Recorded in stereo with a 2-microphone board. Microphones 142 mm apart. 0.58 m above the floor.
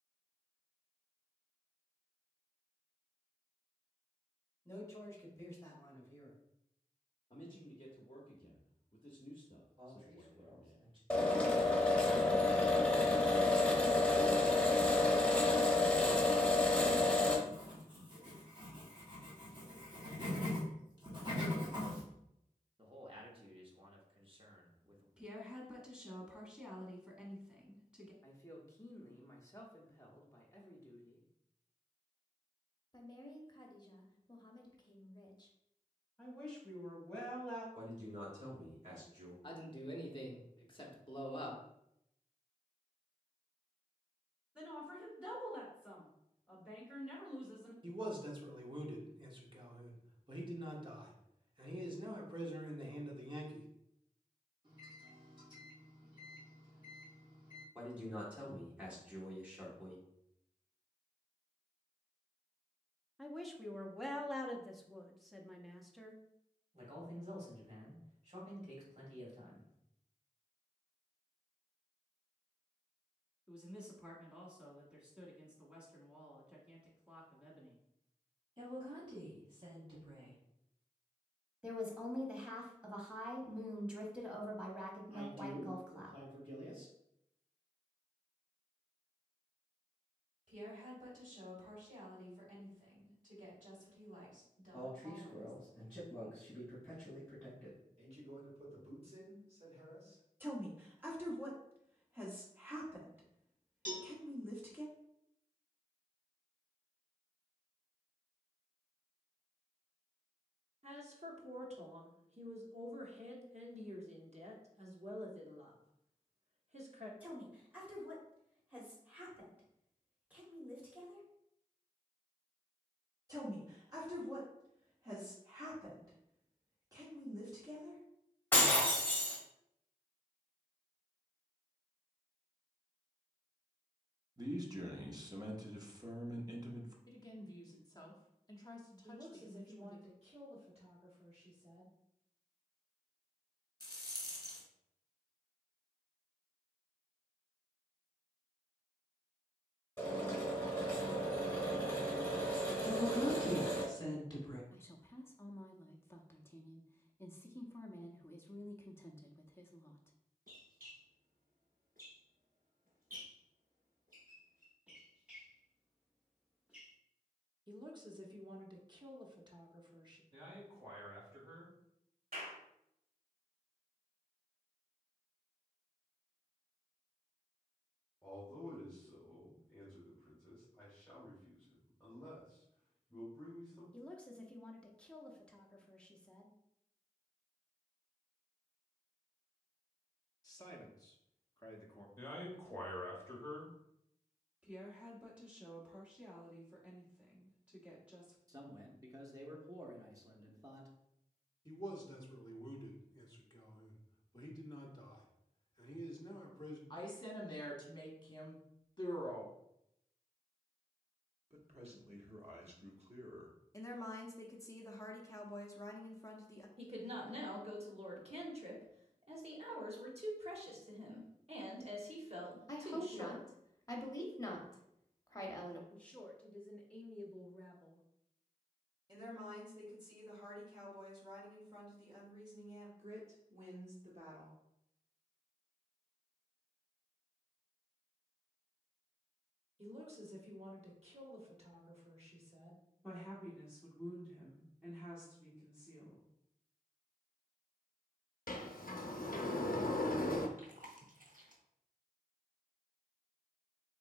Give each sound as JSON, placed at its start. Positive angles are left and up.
{"t": 4.7, "sound": "a man speaking", "side_deg": 20, "distance_m": 1.2}
{"t": 7.3, "sound": "a man speaking", "side_deg": 40, "distance_m": 0.8}
{"t": 9.8, "sound": "a man speaking", "side_deg": -35, "distance_m": 1.9}
{"t": 11.1, "sound": "a drill", "side_deg": 5, "distance_m": 0.9}
{"t": 17.5, "sound": "writing", "side_deg": -30, "distance_m": 1.3}
{"t": 22.8, "sound": "a man speaking", "side_deg": -40, "distance_m": 1.0}
{"t": 25.2, "sound": "a woman speaking", "side_deg": -10, "distance_m": 0.9}
{"t": 28.2, "sound": "a man speaking", "side_deg": 20, "distance_m": 0.8}
{"t": 32.9, "sound": "a woman speaking", "side_deg": 30, "distance_m": 0.8}
{"t": 36.2, "sound": "a woman speaking", "side_deg": 5, "distance_m": 2.0}
{"t": 37.8, "sound": "a man speaking", "side_deg": -55, "distance_m": 2.0}
{"t": 39.4, "sound": "a man speaking", "side_deg": 35, "distance_m": 0.8}
{"t": 44.5, "sound": "a woman speaking", "side_deg": -5, "distance_m": 2.0}
{"t": 47.8, "sound": "a man speaking", "side_deg": -35, "distance_m": 0.9}
{"t": 54.6, "sound": "a microwave", "side_deg": -35, "distance_m": 2.5}
{"t": 57.8, "sound": "a man speaking", "side_deg": -10, "distance_m": 1.5}
{"t": 63.2, "sound": "a woman speaking", "side_deg": 0, "distance_m": 0.6}
{"t": 66.7, "sound": "a man speaking", "side_deg": -50, "distance_m": 1.8}
{"t": 73.5, "sound": "a man speaking", "side_deg": -10, "distance_m": 1.3}
{"t": 78.6, "sound": "a woman speaking", "side_deg": -35, "distance_m": 1.4}
{"t": 81.6, "sound": "a woman speaking", "side_deg": -10, "distance_m": 1.0}
{"t": 85.1, "sound": "a man speaking", "side_deg": -35, "distance_m": 1.8}
{"t": 90.5, "sound": "a woman speaking", "side_deg": -65, "distance_m": 2.0}
{"t": 94.7, "sound": "a man speaking", "side_deg": 5, "distance_m": 2.0}
{"t": 98.0, "sound": "a man speaking", "side_deg": -45, "distance_m": 2.5}
{"t": 100.4, "sound": "a woman speaking", "side_deg": -15, "distance_m": 1.1}
{"t": 103.8, "sound": "a cowbell", "side_deg": -60, "distance_m": 1.1}
{"t": 110.8, "sound": "a woman speaking", "side_deg": -50, "distance_m": 1.0}
{"t": 117.2, "sound": "a woman speaking", "side_deg": -10, "distance_m": 1.9}
{"t": 123.3, "sound": "a woman speaking", "side_deg": -25, "distance_m": 1.5}
{"t": 128.5, "sound": "breaking glass", "side_deg": 15, "distance_m": 1.4}
{"t": 134.4, "sound": "a man speaking", "side_deg": -25, "distance_m": 0.8}
{"t": 137.1, "sound": "a woman speaking", "side_deg": 25, "distance_m": 0.8}
{"t": 139.0, "sound": "a woman speaking", "side_deg": -45, "distance_m": 1.4}
{"t": 143.8, "sound": "a rattle", "side_deg": 30, "distance_m": 1.0}
{"t": 150.0, "sound": "a drill", "side_deg": 15, "distance_m": 1.8}
{"t": 152.8, "sound": "a woman speaking", "side_deg": 30, "distance_m": 1.3}
{"t": 154.7, "sound": "a woman speaking", "side_deg": 15, "distance_m": 0.6}
{"t": 160.5, "sound": "a squeak", "side_deg": -75, "distance_m": 1.4}
{"t": 164.9, "sound": "a squeak", "side_deg": -10, "distance_m": 1.3}
{"t": 167.7, "sound": "a woman speaking", "side_deg": -30, "distance_m": 0.6}
{"t": 170.3, "sound": "a man speaking", "side_deg": -30, "distance_m": 2.5}
{"t": 172.3, "sound": "a clap", "side_deg": -75, "distance_m": 1.9}
{"t": 178.2, "sound": "a man speaking", "side_deg": 10, "distance_m": 1.7}
{"t": 183.9, "sound": "a woman speaking", "side_deg": 5, "distance_m": 0.7}
{"t": 190.4, "sound": "a man speaking", "side_deg": 25, "distance_m": 0.7}
{"t": 192.2, "sound": "a man speaking", "side_deg": 15, "distance_m": 1.0}
{"t": 194.6, "sound": "a woman speaking", "side_deg": -10, "distance_m": 1.3}
{"t": 198.5, "sound": "a man speaking", "side_deg": -25, "distance_m": 0.7}
{"t": 201.7, "sound": "a man speaking", "side_deg": 30, "distance_m": 0.8}
{"t": 206.9, "sound": "a woman speaking", "side_deg": 30, "distance_m": 1.3}
{"t": 211.5, "sound": "a man speaking", "side_deg": -45, "distance_m": 0.9}
{"t": 213.7, "sound": "a woman speaking", "side_deg": 20, "distance_m": 0.6}
{"t": 216.8, "sound": "a woman speaking", "side_deg": -45, "distance_m": 1.0}
{"t": 222.7, "sound": "a woman speaking", "side_deg": 25, "distance_m": 0.8}
{"t": 225.9, "sound": "a woman speaking", "side_deg": 10, "distance_m": 0.7}
{"t": 229.1, "sound": "a woman speaking", "side_deg": -30, "distance_m": 1.8}
{"t": 233.0, "sound": "a woman speaking", "side_deg": -50, "distance_m": 0.9}
{"t": 239.8, "sound": "a woman speaking", "side_deg": -45, "distance_m": 1.1}
{"t": 243.0, "sound": "a woman speaking", "side_deg": -5, "distance_m": 1.5}
{"t": 248.5, "sound": "a sliding door", "side_deg": 80, "distance_m": 0.5}
{"t": 250.6, "sound": "chewing", "side_deg": -70, "distance_m": 0.8}